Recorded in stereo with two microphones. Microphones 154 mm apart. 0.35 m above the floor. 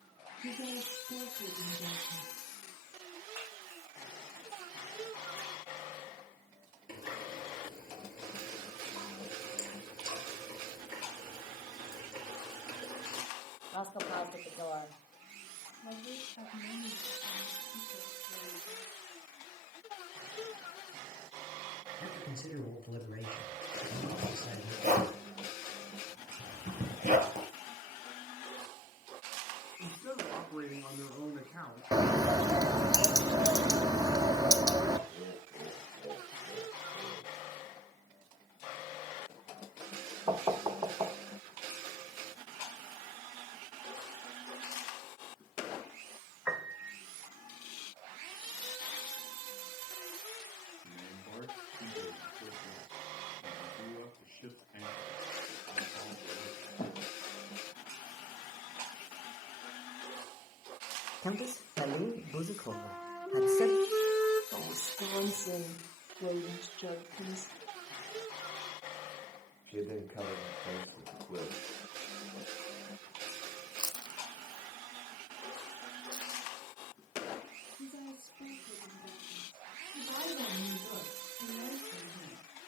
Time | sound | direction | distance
0.4 | a woman speaking | 50° left (ahead or behind) | 3.5 m
3.4 | a camera shutter | 10° right (ahead or behind) | 7 m
6.9 | a running tap | 65° left (ahead or behind) | 4.5 m
13.7 | a woman speaking | 35° left (ahead or behind) | 1.7 m
15.8 | a woman speaking | 60° left (ahead or behind) | 1.8 m
22.0 | a man speaking | 65° left (ahead or behind) | 4.5 m
23.7 | a zipper | 50° right (ahead or behind) | 5 m
29.8 | a man speaking | 5° left (ahead or behind) | 3 m
31.9 | a bird | 25° right (ahead or behind) | 0.8 m
35.1 | laughter | 10° right (ahead or behind) | 7 m
40.3 | knocking | 30° right (ahead or behind) | 0.7 m
46.5 | a piano | 5° right (ahead or behind) | 1.0 m
50.8 | a man speaking | 65° left (ahead or behind) | 2.5 m
55.8 | tapping | 55° left (ahead or behind) | 2 m
61.2 | a man speaking | 25° left (ahead or behind) | 1.2 m
62.7 | a flute | 5° right (ahead or behind) | 0.5 m
64.5 | a woman speaking | 40° left (ahead or behind) | 1.8 m
69.7 | a man speaking | 15° left (ahead or behind) | 2.5 m
73.8 | chewing | 30° left (ahead or behind) | 0.8 m
77.8 | a woman speaking | 70° left (ahead or behind) | 3 m
79.9 | a woman speaking | 50° right (ahead or behind) | 4 m